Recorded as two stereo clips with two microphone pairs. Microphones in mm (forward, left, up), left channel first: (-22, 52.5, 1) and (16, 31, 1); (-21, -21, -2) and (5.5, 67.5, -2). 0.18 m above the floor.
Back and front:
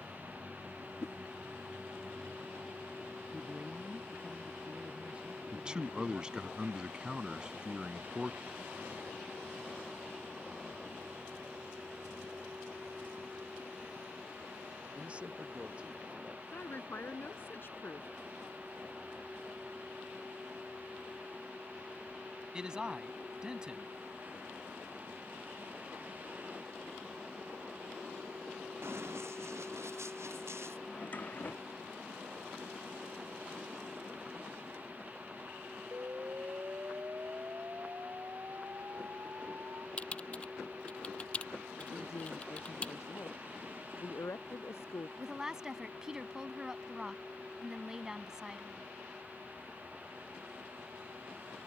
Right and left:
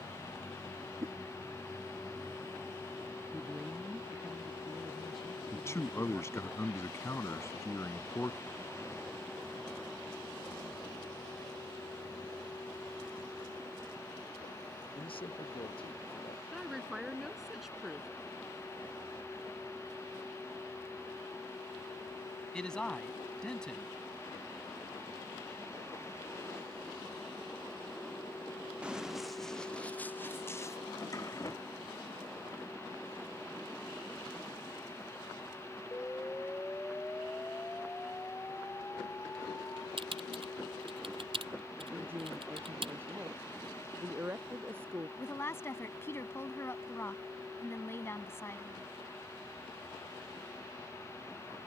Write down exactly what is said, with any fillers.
The two others got under the counters fearing Porky. I require no such proof. It is I, Denton. We erected a school. With a last effort, Peter pulled her up the rock and then lay down beside her.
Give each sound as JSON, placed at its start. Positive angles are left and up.
{"t": 1.0, "sound": "a whoosh", "azimuth_deg": 125}
{"t": 3.3, "sound": "a man speaking", "azimuth_deg": -20}
{"t": 5.5, "sound": "a man speaking", "azimuth_deg": -85}
{"t": 14.9, "sound": "a man speaking", "azimuth_deg": -90}
{"t": 16.5, "sound": "a woman speaking", "azimuth_deg": 160}
{"t": 22.5, "sound": "a man speaking", "azimuth_deg": -45}
{"t": 28.8, "sound": "running footsteps", "azimuth_deg": -5}
{"t": 30.9, "sound": "a drawer", "azimuth_deg": -160}
{"t": 35.9, "sound": "an explosion", "azimuth_deg": -40}
{"t": 40.0, "sound": "typing on a keyboard", "azimuth_deg": 90}
{"t": 41.9, "sound": "a woman speaking", "azimuth_deg": 140}
{"t": 45.2, "sound": "a woman speaking", "azimuth_deg": -90}